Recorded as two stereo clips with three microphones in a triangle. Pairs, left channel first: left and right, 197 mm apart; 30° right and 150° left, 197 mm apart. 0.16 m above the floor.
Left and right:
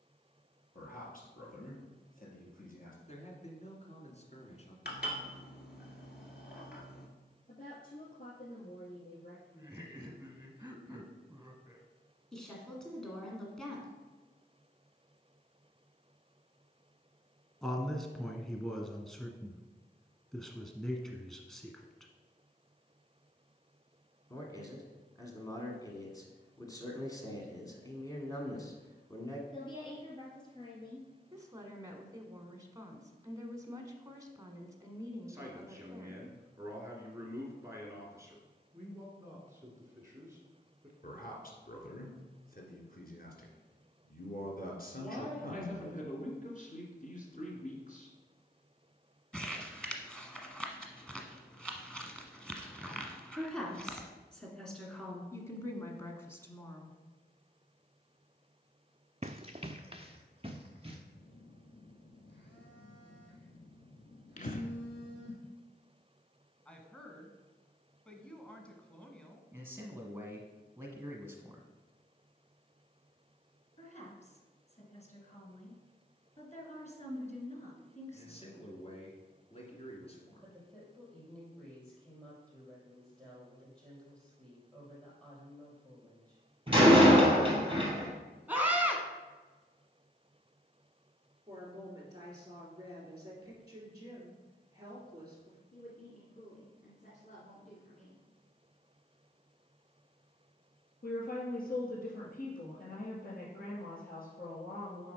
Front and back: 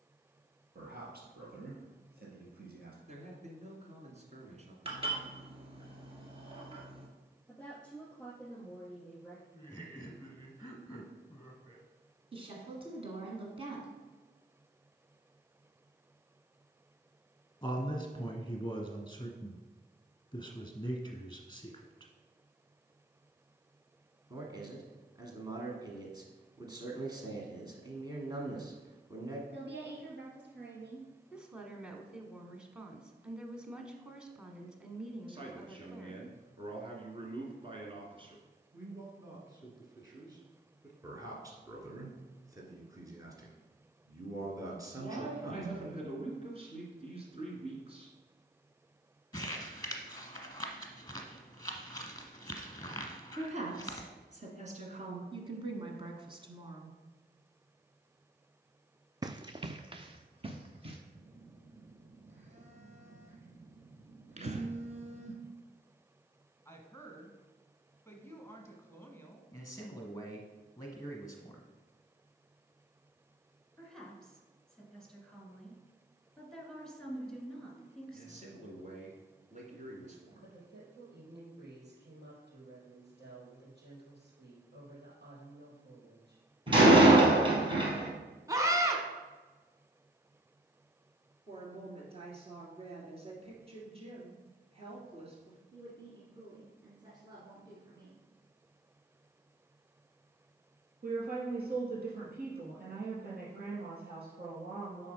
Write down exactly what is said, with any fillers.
Perhaps, brother, said the ecclesiastic. There had been no common skirmish on the About two o'clock in the morning, a wreck... He shuffled to the door and looked out. On this point he was uncertain. This was nature's secret. Or is it, as the modern idiots would certainly say it is, a mere numbness or neg- Sylvia ate her breakfast hurriedly. This letter met with a warm response, and there was much correspondence and meetings with other young man, or I'll have you removed by an officer. We will not, said the Fishers. But perhaps, brother, said the ecclesiastic, you are that central Why, I haven't had a wink of sleep these three weeks. Perhaps, said Esther calmly. You can bring my breakfast tomorrow. I've heard, but you aren't a colonial. In a similar way, Lake Erie was formed. Perhaps, said Esther calmly, but there are some who do not think so. In a similar way, Lake Erie was formed. But the fitful evening breeze came up through Redlands Dell with a gentle sweep over the autumnal foliage. Ah! For a moment I saw red as I pictured Jim, helpless before... He would beat me cruelly, and such love won't do for me. We were finally sold to different people, and I have been at Grandma's house for a long, long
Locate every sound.
0.8 s a man speaking: 125° left, 3 m
3.1 s a man speaking: 120° left, 1.8 m
4.8 s dishes clattering: 95° left, 1.6 m
7.5 s a woman speaking: 50° left, 3.5 m
9.5 s laughter: 30° right, 1.0 m
12.3 s a woman speaking: 175° left, 1.8 m
17.6 s a man speaking: 5° left, 1.2 m
24.3 s a man speaking: 125° left, 1.4 m
29.5 s a woman speaking: 150° left, 3 m
31.3 s a woman speaking: 130° right, 1.1 m
35.3 s a man speaking: 160° right, 1.6 m
38.7 s a man speaking: 155° right, 1.7 m
41.0 s a man speaking: 85° left, 1.8 m
45.0 s a man speaking: 105° left, 2.5 m
49.3 s crumpling: 10° left, 1.1 m
53.4 s a woman speaking: 175° left, 1.9 m
55.3 s a woman speaking: 150° left, 1.2 m
59.2 s running footsteps: 140° right, 0.5 m; by 61.0 s 150° right, 2 m
61.1 s a phone buzzing: 100° left, 1.4 m
64.4 s breathing: 115° left, 0.9 m
66.7 s a woman speaking: 20° left, 1.1 m
69.5 s a man speaking: 40° right, 1.1 m
73.8 s a woman speaking: 55° left, 2.0 m
78.1 s a man speaking: 130° left, 2.5 m
80.4 s a woman speaking: 175° left, 4 m
86.7 s a door slam: 150° right, 3.5 m
88.5 s a scream: 160° right, 1.5 m
91.5 s a woman speaking: 155° right, 3 m
95.7 s a woman speaking: 95° left, 2.0 m
101.0 s a woman speaking: 125° left, 3.5 m